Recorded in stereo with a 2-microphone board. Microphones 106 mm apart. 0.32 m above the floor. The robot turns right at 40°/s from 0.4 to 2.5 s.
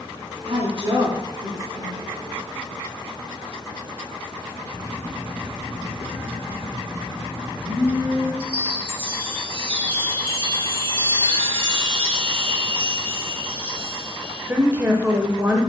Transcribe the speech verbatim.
Good job. Trim carefully one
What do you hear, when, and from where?
0.5 s a woman speaking: 75° right, 3.5 m; by 2.0 s 10° right, 3.5 m
4.7 s a phone buzzing: 55° left (ahead or behind), 3.5 m
8.4 s a chime: 55° right (ahead or behind), 0.5 m
14.5 s a woman speaking: 20° right (ahead or behind), 0.9 m